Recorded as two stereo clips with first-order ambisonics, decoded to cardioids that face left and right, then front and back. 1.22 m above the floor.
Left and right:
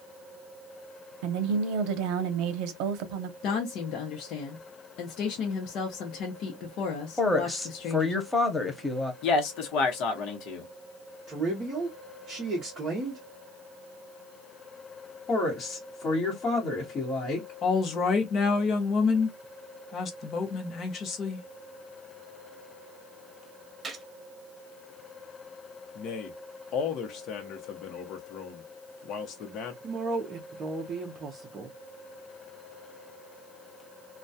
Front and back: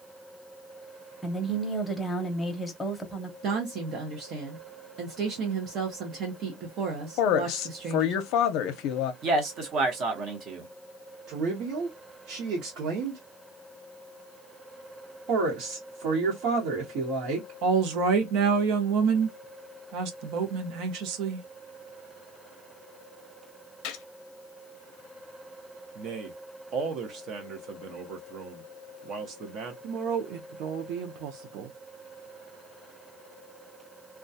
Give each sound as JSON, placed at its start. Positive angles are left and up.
{"t": 1.2, "sound": "a woman speaking", "azimuth_deg": -80, "distance_m": 0.6}
{"t": 3.4, "sound": "a woman speaking", "azimuth_deg": 135, "distance_m": 0.7}
{"t": 7.2, "sound": "a woman speaking", "azimuth_deg": 10, "distance_m": 0.6}
{"t": 9.2, "sound": "a man speaking", "azimuth_deg": 130, "distance_m": 0.9}
{"t": 11.3, "sound": "a man speaking", "azimuth_deg": -155, "distance_m": 0.8}
{"t": 15.3, "sound": "a woman speaking", "azimuth_deg": 155, "distance_m": 1.2}
{"t": 17.6, "sound": "a woman speaking", "azimuth_deg": 150, "distance_m": 0.7}
{"t": 23.8, "sound": "a gunshot", "azimuth_deg": -25, "distance_m": 0.6}
{"t": 25.9, "sound": "a man speaking", "azimuth_deg": 135, "distance_m": 0.8}
{"t": 29.8, "sound": "a woman speaking", "azimuth_deg": -150, "distance_m": 0.5}